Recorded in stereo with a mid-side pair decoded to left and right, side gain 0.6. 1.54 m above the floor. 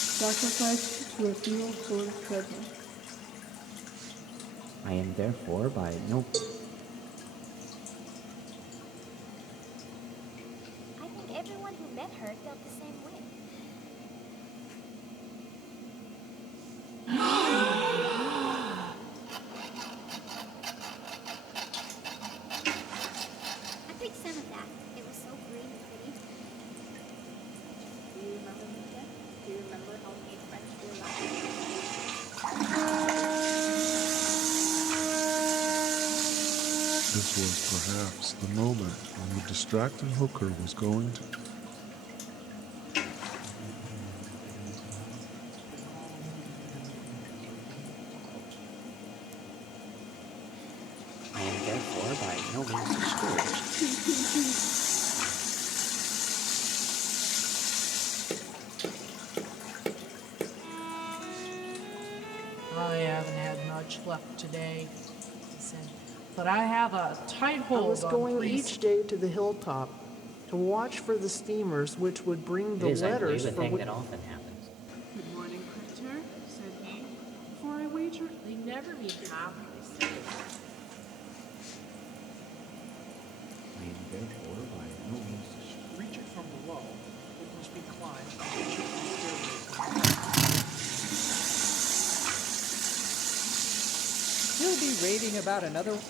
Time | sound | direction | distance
0.2 | a woman speaking | 35° right | 1.1 m
4.8 | a man speaking | 60° right | 0.7 m
6.3 | a cowbell | 60° right | 4 m
11.0 | a woman speaking | 20° right | 1.4 m
17.1 | a gasp | 60° right | 1.8 m
19.3 | an alarm clock | 65° right | 3.5 m
23.9 | a woman speaking | 45° right | 1.8 m
28.1 | a woman speaking | 65° right | 4 m
32.7 | a flute | 40° right | 2 m
37.1 | a man speaking | 55° right | 0.6 m
41.3 | a splash | 20° right | 1.3 m
43.4 | a man speaking | 65° right | 4 m
51.3 | a man speaking | 35° right | 1.2 m
53.8 | laughter | 40° left | 0.6 m
58.3 | tapping | 35° right | 1.6 m
60.6 | a violin | 60° right | 4 m
62.7 | a woman speaking | 60° right | 1.2 m
67.7 | a woman speaking | straight ahead | 0.8 m
72.8 | a man speaking | 50° right | 1.8 m
75.2 | a woman speaking | 40° right | 3.5 m
78.4 | a woman speaking | 65° right | 2 m
83.8 | a man speaking | 35° right | 3 m
85.9 | a man speaking | 50° right | 2.0 m
90.0 | a drill | 40° right | 1.2 m
94.6 | a woman speaking | 40° left | 0.5 m